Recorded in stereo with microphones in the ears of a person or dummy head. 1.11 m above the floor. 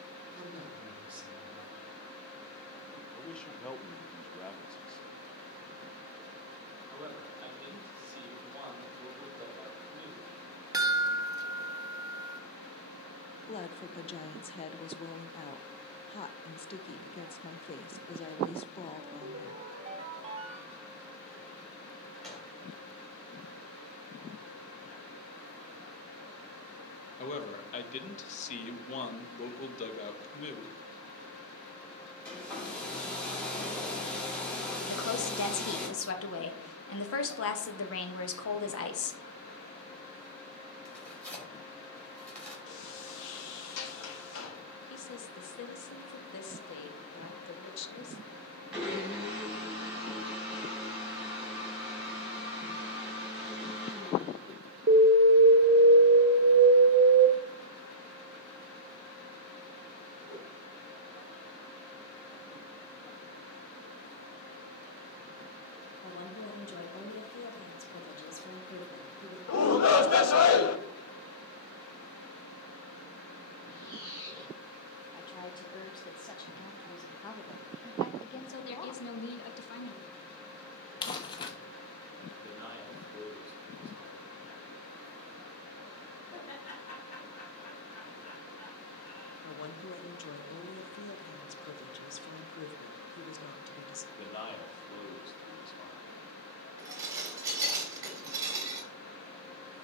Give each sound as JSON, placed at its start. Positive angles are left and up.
{"t": 0.3, "sound": "a man speaking", "side_deg": -5, "distance_m": 4.0}
{"t": 3.2, "sound": "a man speaking", "side_deg": 5, "distance_m": 0.5}
{"t": 6.9, "sound": "a man speaking", "side_deg": -15, "distance_m": 1.8}
{"t": 10.7, "sound": "a chime", "side_deg": -15, "distance_m": 1.3}
{"t": 13.5, "sound": "a woman speaking", "side_deg": 25, "distance_m": 0.5}
{"t": 18.9, "sound": "a ringtone", "side_deg": -30, "distance_m": 1.0}
{"t": 22.2, "sound": "a gunshot", "side_deg": 5, "distance_m": 3.0}
{"t": 27.2, "sound": "a man speaking", "side_deg": 40, "distance_m": 1.2}
{"t": 32.2, "sound": "a hair dryer", "side_deg": 15, "distance_m": 3.5}
{"t": 34.9, "sound": "a woman speaking", "side_deg": 70, "distance_m": 1.5}
{"t": 40.9, "sound": "tearing paper", "side_deg": 10, "distance_m": 3.5}
{"t": 42.7, "sound": "a sliding door", "side_deg": 75, "distance_m": 1.6}
{"t": 44.9, "sound": "a woman speaking", "side_deg": 70, "distance_m": 1.5}
{"t": 48.7, "sound": "a blender", "side_deg": 0, "distance_m": 4.0}
{"t": 54.9, "sound": "an alarm", "side_deg": -50, "distance_m": 0.8}
{"t": 60.3, "sound": "a whoosh", "side_deg": 10, "distance_m": 4.0}
{"t": 66.0, "sound": "a woman speaking", "side_deg": 50, "distance_m": 2.0}
{"t": 69.5, "sound": "a shout", "side_deg": 85, "distance_m": 1.1}
{"t": 73.6, "sound": "a squeak", "side_deg": 30, "distance_m": 4.5}
{"t": 75.1, "sound": "a woman speaking", "side_deg": 20, "distance_m": 0.9}
{"t": 78.5, "sound": "a woman speaking", "side_deg": 60, "distance_m": 1.2}
{"t": 81.0, "sound": "crumpling", "side_deg": 25, "distance_m": 1.0}
{"t": 82.4, "sound": "a man speaking", "side_deg": -5, "distance_m": 3.5}
{"t": 86.3, "sound": "laughter", "side_deg": 35, "distance_m": 3.5}
{"t": 89.4, "sound": "a woman speaking", "side_deg": 60, "distance_m": 1.0}
{"t": 94.1, "sound": "a man speaking", "side_deg": 35, "distance_m": 2.5}
{"t": 96.8, "sound": "dishes clattering", "side_deg": -10, "distance_m": 2.0}